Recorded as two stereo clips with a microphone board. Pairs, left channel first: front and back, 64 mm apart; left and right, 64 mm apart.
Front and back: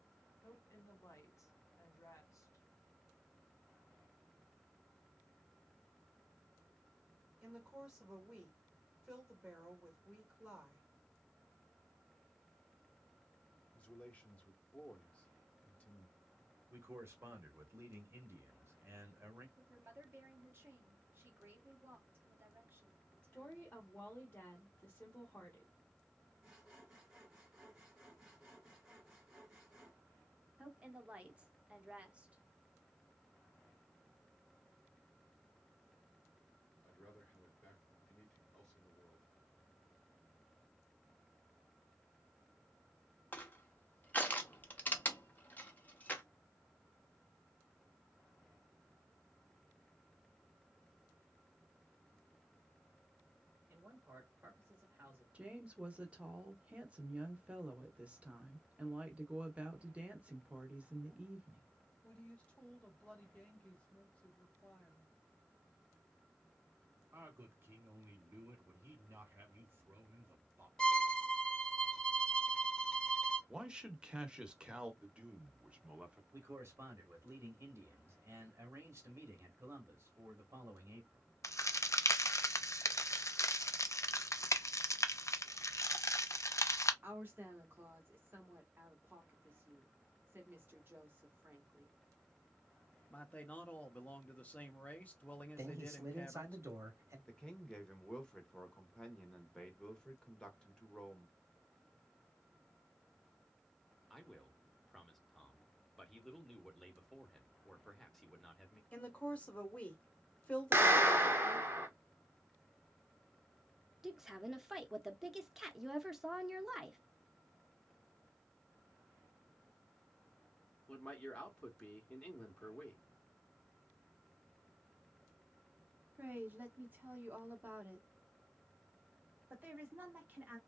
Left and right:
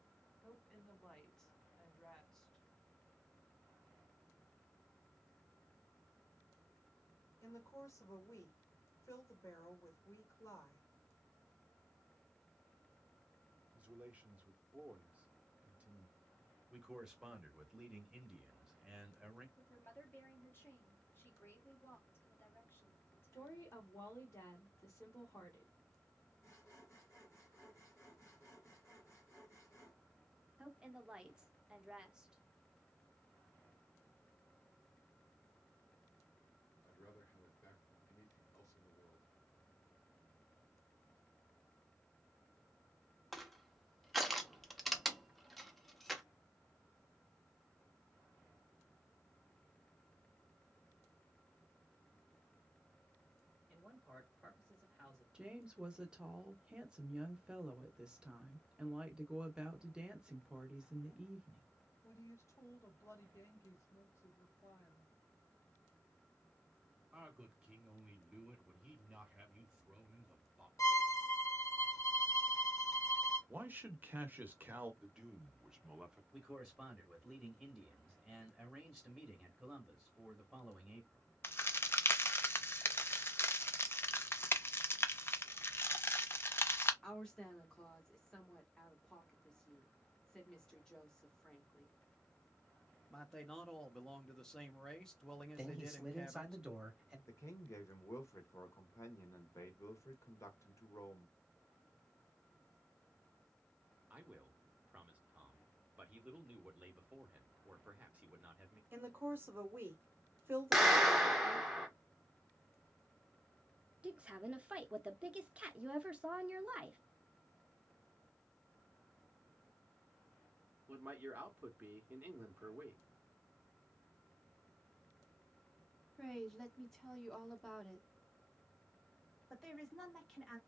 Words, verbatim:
hope in the light and rest. In the course of a week, fill the barrel with weak lye. His relations with boys continue. We corresponded with leading Indians and arranged. With her mother bearing the train, she gravely walked in the direction. Story of Wali Dad, the Simple-Hearted. Hope in the light and rest. I'd rather have it back than anything else in the world. In one part, carcasses of houses. James was a tall, handsome young fellow at this time, and liked to go about to dancing parties in the evening. When he is told a bloody dengue smokes his reply. Our good king only knew it, would he not have you thrown in the bottom? Why should Cassius Cal the Doom wish Malefic? We corresponded with leading Indians and arranged a meeting at Columbus for the following April. Our Santa Claus is somewhat out of pocket this year, said Mister Joseph frankly. Might they not all belong to the same race, dwelling as then they did in cabins? Then he slid inside the door, and the king gave him Wilfrid for a companion and bade Wilfrid conduct him to Rome. I will, promised Tom, but he little knew what lay before him, or perhaps he would not have me. In the course of a week, Phil the Dick's having a fight with the biggest cat you ever saw in your life. What might your output be in England per week? Pray, let me tell you all about it. But there is none that can answer.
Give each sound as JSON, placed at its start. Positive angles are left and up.
{"t": 0.4, "sound": "a woman speaking", "azimuth_deg": 10, "distance_m": 1.3}
{"t": 7.4, "sound": "a woman speaking", "azimuth_deg": 100, "distance_m": 1.7}
{"t": 13.7, "sound": "a man speaking", "azimuth_deg": -45, "distance_m": 0.9}
{"t": 16.7, "sound": "a man speaking", "azimuth_deg": -165, "distance_m": 1.0}
{"t": 19.6, "sound": "a woman speaking", "azimuth_deg": 130, "distance_m": 1.5}
{"t": 23.3, "sound": "a woman speaking", "azimuth_deg": 50, "distance_m": 1.5}
{"t": 26.4, "sound": "sawing", "azimuth_deg": 100, "distance_m": 2.0}
{"t": 30.6, "sound": "a woman speaking", "azimuth_deg": -145, "distance_m": 0.8}
{"t": 36.8, "sound": "a man speaking", "azimuth_deg": 70, "distance_m": 1.8}
{"t": 43.3, "sound": "crushing", "azimuth_deg": 0, "distance_m": 0.7}
{"t": 53.7, "sound": "a man speaking", "azimuth_deg": 175, "distance_m": 1.3}
{"t": 55.3, "sound": "a woman speaking", "azimuth_deg": -145, "distance_m": 0.9}
{"t": 62.0, "sound": "a woman speaking", "azimuth_deg": 65, "distance_m": 1.5}
{"t": 67.1, "sound": "a man speaking", "azimuth_deg": -160, "distance_m": 1.5}
{"t": 70.8, "sound": "a violin", "azimuth_deg": 75, "distance_m": 0.7}
{"t": 73.5, "sound": "a man speaking", "azimuth_deg": -115, "distance_m": 0.8}
{"t": 75.0, "sound": "a man speaking", "azimuth_deg": -150, "distance_m": 0.7}
{"t": 76.3, "sound": "a man speaking", "azimuth_deg": 180, "distance_m": 1.3}
{"t": 81.4, "sound": "a crack", "azimuth_deg": 40, "distance_m": 0.5}
{"t": 87.0, "sound": "a woman speaking", "azimuth_deg": 160, "distance_m": 1.3}
{"t": 93.1, "sound": "a man speaking", "azimuth_deg": 20, "distance_m": 0.7}
{"t": 95.6, "sound": "a man speaking", "azimuth_deg": -170, "distance_m": 1.1}
{"t": 97.3, "sound": "a man speaking", "azimuth_deg": 70, "distance_m": 1.1}
{"t": 104.1, "sound": "a man speaking", "azimuth_deg": -80, "distance_m": 0.9}
{"t": 108.9, "sound": "a woman speaking", "azimuth_deg": -55, "distance_m": 1.0}
{"t": 110.7, "sound": "a clap", "azimuth_deg": -170, "distance_m": 0.8}
{"t": 114.0, "sound": "a woman speaking", "azimuth_deg": -105, "distance_m": 0.7}
{"t": 120.9, "sound": "a man speaking", "azimuth_deg": -55, "distance_m": 0.8}
{"t": 126.2, "sound": "a woman speaking", "azimuth_deg": 170, "distance_m": 0.8}
{"t": 129.5, "sound": "a woman speaking", "azimuth_deg": 170, "distance_m": 1.2}